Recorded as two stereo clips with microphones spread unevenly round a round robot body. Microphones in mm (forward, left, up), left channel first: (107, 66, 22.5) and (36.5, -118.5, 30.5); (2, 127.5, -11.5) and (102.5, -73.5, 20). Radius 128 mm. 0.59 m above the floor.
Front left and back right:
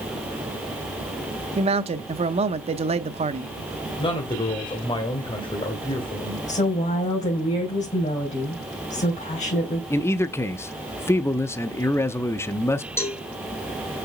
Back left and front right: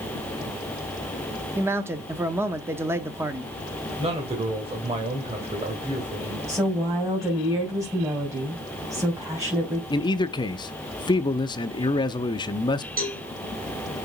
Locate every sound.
1.6 s a man speaking: 150° right, 0.7 m
4.0 s a man speaking: 5° left, 2 m
6.5 s a woman speaking: 15° left, 3 m
9.9 s a man speaking: 125° left, 0.6 m
13.0 s a cowbell: 10° right, 4.5 m